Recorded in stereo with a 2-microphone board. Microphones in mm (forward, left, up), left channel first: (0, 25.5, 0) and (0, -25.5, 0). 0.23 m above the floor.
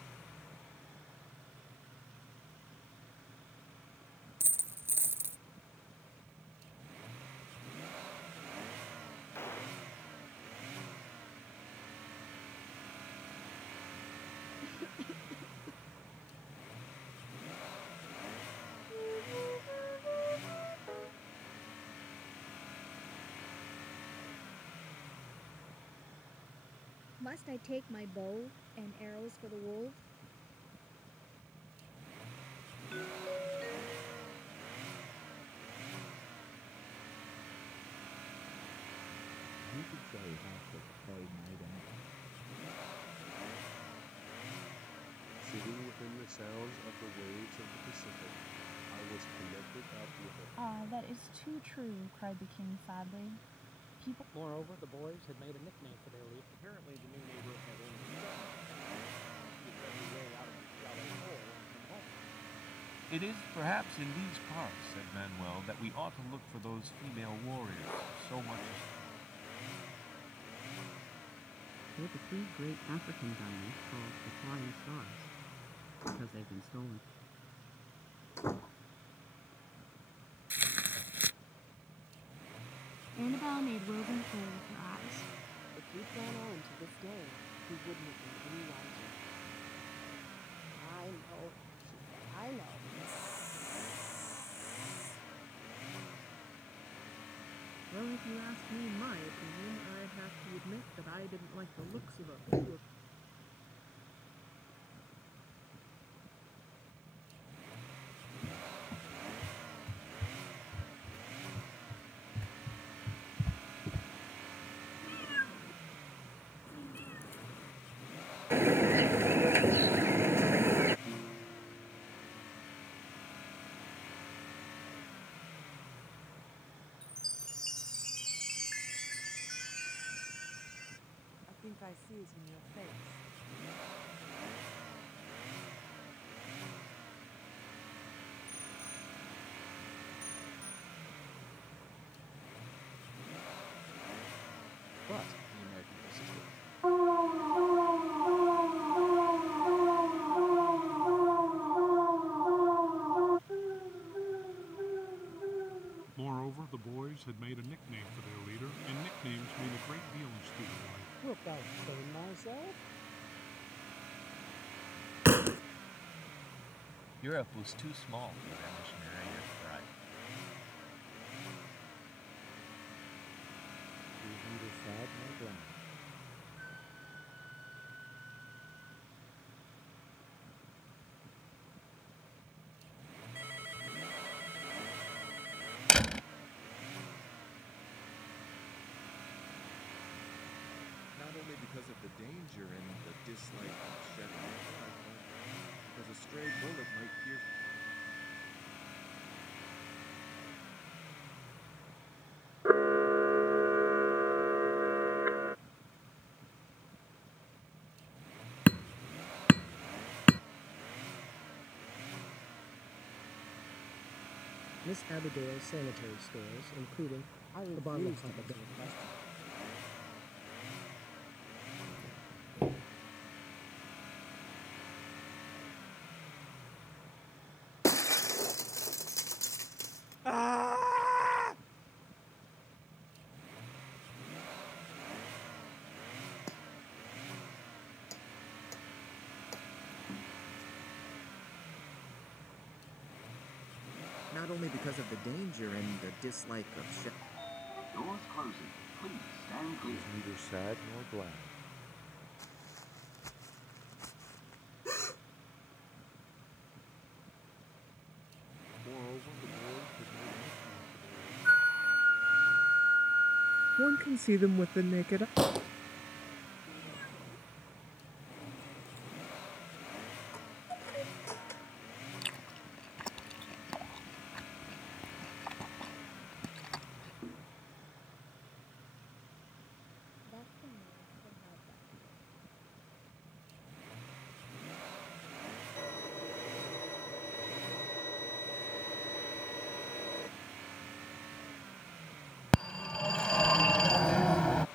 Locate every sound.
4.4 s a dropped coin: 50° right (ahead or behind)
9.3 s a gunshot: 50° left (ahead or behind)
14.6 s a cough: 20° right (ahead or behind)
18.9 s a flute: 50° left (ahead or behind)
20.9 s a piano: 10° right (ahead or behind)
27.2 s a woman speaking: 10° right (ahead or behind)
32.9 s a doorbell: 15° left (ahead or behind)
39.6 s a man speaking: 55° right (ahead or behind)
45.4 s a man speaking: 20° right (ahead or behind)
50.6 s a woman speaking: 25° right (ahead or behind)
54.3 s a man speaking: 30° left (ahead or behind)
56.5 s a man speaking: 25° right (ahead or behind)
63.1 s a man speaking: 25° right (ahead or behind)
67.8 s breathing: 40° left (ahead or behind)
72.0 s a man speaking: 15° right (ahead or behind)
76.0 s a door slam: 60° left (ahead or behind)
80.5 s tearing paper: 40° right (ahead or behind)
83.2 s a woman speaking: 10° left (ahead or behind)
85.8 s a woman speaking: 25° right (ahead or behind)
90.8 s a woman speaking: 25° right (ahead or behind)
93.1 s sawing: 60° left (ahead or behind)
97.9 s a woman speaking: 65° right (ahead or behind)
101.8 s a doorbell: 70° left (ahead or behind)
108.4 s a cupboard door: 25° left (ahead or behind)
115.0 s a cat meowing: 45° left (ahead or behind)
118.5 s a bird: 55° right (ahead or behind)
121.1 s a guitar: 30° left (ahead or behind)
127.0 s a chime: 10° left (ahead or behind)
131.5 s a woman speaking: 60° left (ahead or behind)
138.5 s a bicycle bell: 50° left (ahead or behind)
145.1 s a man speaking: 15° right (ahead or behind)
146.8 s an alarm: 35° right (ahead or behind)
153.5 s an alarm: 35° right (ahead or behind)
156.2 s a man speaking: centre (ahead or behind)
161.2 s a man speaking: 75° left (ahead or behind)
165.2 s a thud: 55° right (ahead or behind)
167.2 s a man speaking: 15° left (ahead or behind)
174.2 s a man speaking: 40° right (ahead or behind)
176.6 s a flute: 5° right (ahead or behind)
183.3 s a ringtone: 45° right (ahead or behind)
185.9 s a door slam: 15° left (ahead or behind)
191.2 s a man speaking: 10° left (ahead or behind)
196.4 s a flute: 10° left (ahead or behind)
202.7 s a camera shutter: 70° right (ahead or behind)
208.7 s hammering: 30° left (ahead or behind)
214.8 s a man speaking: 5° left (ahead or behind)
217.5 s a man speaking: 75° left (ahead or behind)
221.9 s a doorbell: 35° right (ahead or behind)
227.8 s breaking glass: 75° left (ahead or behind)
230.2 s a scream: centre (ahead or behind)
236.5 s chopping: 75° left (ahead or behind)
240.1 s knocking: 40° left (ahead or behind)
244.3 s a man speaking: 65° left (ahead or behind)
247.2 s a sliding door: 25° left (ahead or behind)
249.8 s a man speaking: 5° right (ahead or behind)
252.4 s footsteps: 85° left; by 254.7 s 65° left (ahead or behind)
254.8 s a gasp: 60° left (ahead or behind)
258.8 s a man speaking: 55° left (ahead or behind)
261.4 s a flute: 30° right (ahead or behind)
263.8 s a woman speaking: 65° right (ahead or behind)
265.4 s a thud: 10° right (ahead or behind)
266.7 s a cat meowing: 65° left (ahead or behind)
270.3 s a chime: 55° left (ahead or behind)
272.2 s chewing: 15° left (ahead or behind)
277.2 s knocking: 50° right (ahead or behind)
280.2 s a woman speaking: 80° left
285.8 s a violin: 50° left (ahead or behind)
292.5 s a phone ringing: 20° left (ahead or behind)